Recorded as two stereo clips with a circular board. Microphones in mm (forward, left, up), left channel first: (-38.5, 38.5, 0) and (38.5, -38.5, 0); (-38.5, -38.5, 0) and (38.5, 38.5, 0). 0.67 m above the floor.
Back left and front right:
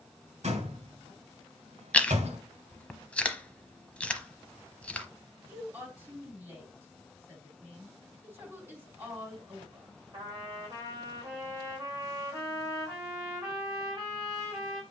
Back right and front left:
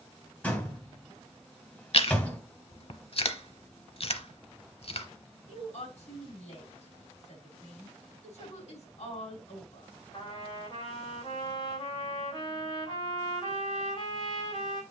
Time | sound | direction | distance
0.4 | a door slam | 60° right | 1.7 m
1.9 | chewing | 145° right | 0.8 m
5.5 | a woman speaking | 115° right | 4 m
10.1 | a trumpet | 100° right | 3.5 m